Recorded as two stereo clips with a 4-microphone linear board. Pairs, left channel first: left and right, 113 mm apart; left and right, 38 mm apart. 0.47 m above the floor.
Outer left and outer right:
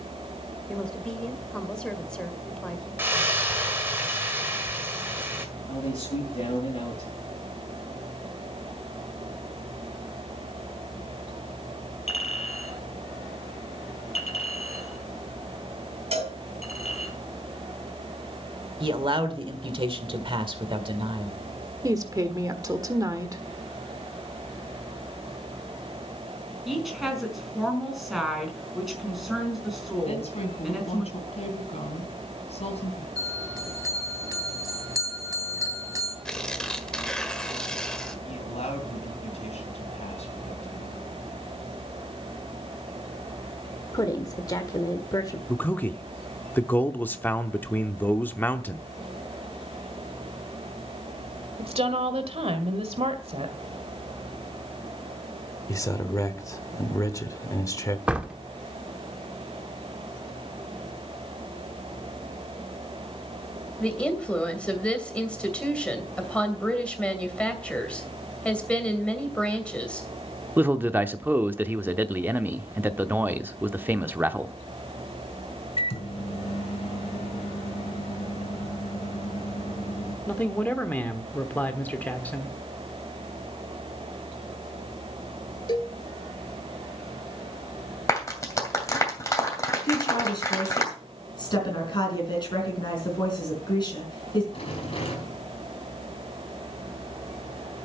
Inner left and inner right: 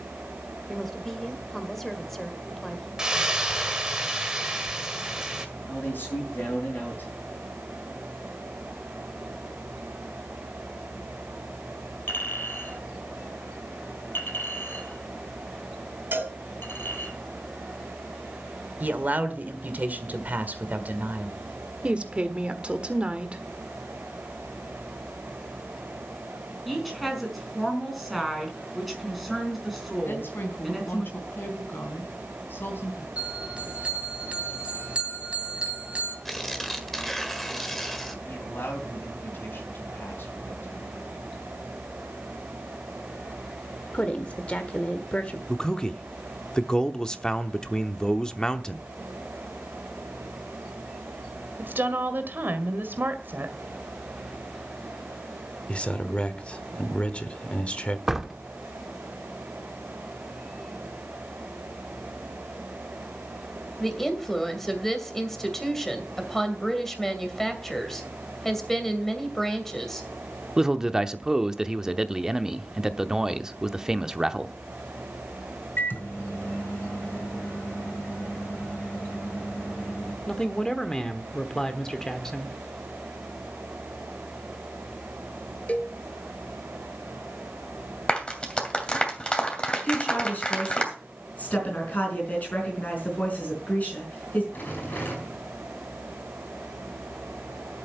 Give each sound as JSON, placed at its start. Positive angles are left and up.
{"t": 0.7, "sound": "a woman speaking", "side_deg": 10, "distance_m": 1.8}
{"t": 3.0, "sound": "a splash", "side_deg": -20, "distance_m": 2.0}
{"t": 5.7, "sound": "a man speaking", "side_deg": 50, "distance_m": 7.5}
{"t": 12.1, "sound": "a clink", "side_deg": 65, "distance_m": 6.0}
{"t": 16.1, "sound": "a cowbell", "side_deg": -65, "distance_m": 4.0}
{"t": 18.8, "sound": "a man speaking", "side_deg": -50, "distance_m": 1.9}
{"t": 21.8, "sound": "a woman speaking", "side_deg": -30, "distance_m": 1.6}
{"t": 26.6, "sound": "a woman speaking", "side_deg": 0, "distance_m": 4.5}
{"t": 30.1, "sound": "a woman speaking", "side_deg": 65, "distance_m": 4.0}
{"t": 33.2, "sound": "a bell", "side_deg": -30, "distance_m": 3.0}
{"t": 36.2, "sound": "tearing paper", "side_deg": 5, "distance_m": 1.4}
{"t": 38.2, "sound": "a man speaking", "side_deg": 70, "distance_m": 4.0}
{"t": 43.9, "sound": "a woman speaking", "side_deg": 35, "distance_m": 1.3}
{"t": 45.5, "sound": "a man speaking", "side_deg": 15, "distance_m": 0.8}
{"t": 51.6, "sound": "a woman speaking", "side_deg": -60, "distance_m": 1.9}
{"t": 55.7, "sound": "a man speaking", "side_deg": 30, "distance_m": 1.1}
{"t": 58.1, "sound": "a door slam", "side_deg": -10, "distance_m": 0.8}
{"t": 63.8, "sound": "a woman speaking", "side_deg": 10, "distance_m": 2.5}
{"t": 70.6, "sound": "a man speaking", "side_deg": -15, "distance_m": 0.8}
{"t": 75.8, "sound": "a microwave", "side_deg": 60, "distance_m": 1.4}
{"t": 80.3, "sound": "a man speaking", "side_deg": 15, "distance_m": 1.2}
{"t": 85.7, "sound": "a cowbell", "side_deg": 40, "distance_m": 1.5}
{"t": 88.1, "sound": "a clap", "side_deg": 25, "distance_m": 2.5}
{"t": 89.8, "sound": "a woman speaking", "side_deg": 40, "distance_m": 5.0}
{"t": 94.5, "sound": "a rattle", "side_deg": 55, "distance_m": 4.5}